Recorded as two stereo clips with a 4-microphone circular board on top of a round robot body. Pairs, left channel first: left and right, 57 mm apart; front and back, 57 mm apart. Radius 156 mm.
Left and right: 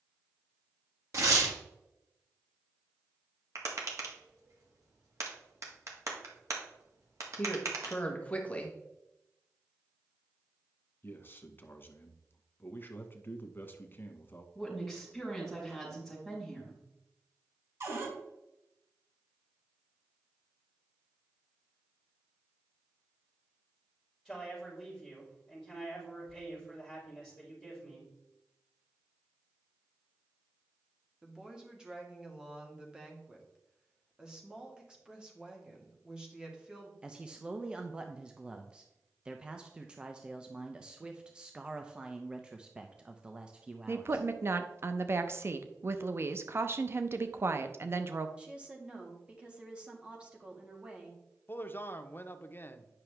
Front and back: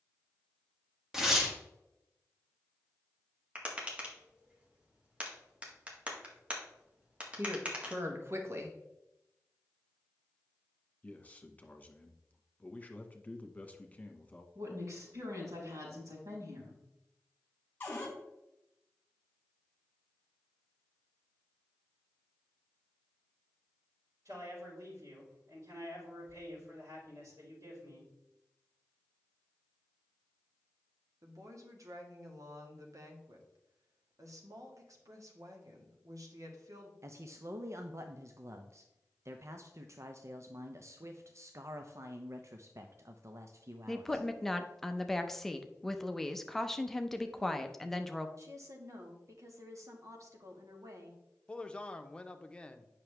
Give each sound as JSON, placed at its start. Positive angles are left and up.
{"t": 1.1, "sound": "tearing paper", "azimuth_deg": -100, "distance_m": 2.0}
{"t": 3.5, "sound": "tapping", "azimuth_deg": -115, "distance_m": 1.9}
{"t": 7.4, "sound": "a man speaking", "azimuth_deg": 150, "distance_m": 1.3}
{"t": 11.0, "sound": "a man speaking", "azimuth_deg": 55, "distance_m": 1.3}
{"t": 14.6, "sound": "a woman speaking", "azimuth_deg": 180, "distance_m": 4.5}
{"t": 17.8, "sound": "a cupboard door", "azimuth_deg": -55, "distance_m": 1.7}
{"t": 24.2, "sound": "a man speaking", "azimuth_deg": -170, "distance_m": 4.5}
{"t": 31.2, "sound": "a woman speaking", "azimuth_deg": -165, "distance_m": 1.7}
{"t": 37.0, "sound": "a man speaking", "azimuth_deg": -160, "distance_m": 0.7}
{"t": 43.9, "sound": "a woman speaking", "azimuth_deg": -80, "distance_m": 0.8}
{"t": 48.4, "sound": "a woman speaking", "azimuth_deg": -160, "distance_m": 1.6}
{"t": 51.5, "sound": "a man speaking", "azimuth_deg": 65, "distance_m": 0.9}